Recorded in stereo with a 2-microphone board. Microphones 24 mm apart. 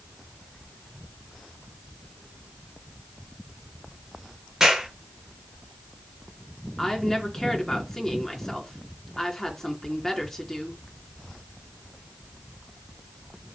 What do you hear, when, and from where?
4.6 s a clap: 20° right (ahead or behind), 4.5 m
6.8 s a woman speaking: 10° left (ahead or behind), 3.5 m